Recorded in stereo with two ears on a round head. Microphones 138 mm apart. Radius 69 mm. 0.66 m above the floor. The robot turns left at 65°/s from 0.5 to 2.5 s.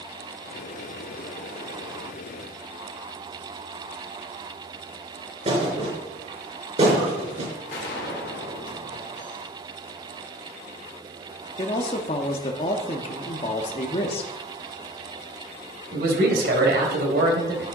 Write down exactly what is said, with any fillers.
It also follows that all thinking involves a risk. It was rediscovered after the war ended.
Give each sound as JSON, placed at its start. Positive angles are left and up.
{"t": 5.5, "sound": "a thud", "side_deg": -40, "distance_m": 4.0}
{"t": 7.7, "sound": "a gunshot", "side_deg": 60, "distance_m": 2.0}
{"t": 11.6, "sound": "a man speaking", "side_deg": 40, "distance_m": 1.0}
{"t": 15.9, "sound": "a man speaking", "side_deg": -65, "distance_m": 2.5}